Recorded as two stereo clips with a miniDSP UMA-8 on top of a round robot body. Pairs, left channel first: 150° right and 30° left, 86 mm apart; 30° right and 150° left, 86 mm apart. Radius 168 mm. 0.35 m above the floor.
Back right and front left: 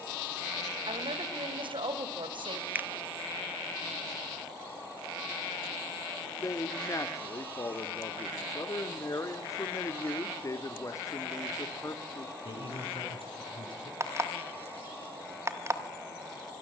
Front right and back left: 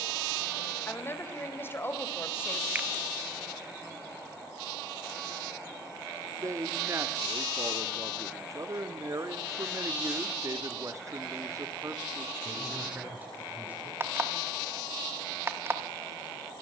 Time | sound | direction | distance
0.9 | a woman speaking | 30° left | 2.5 m
2.8 | a finger snap | 85° left | 0.7 m
6.4 | a man speaking | straight behind | 1.9 m
12.4 | a man speaking | 140° right | 10 m
14.0 | an alarm clock | 85° left | 1.6 m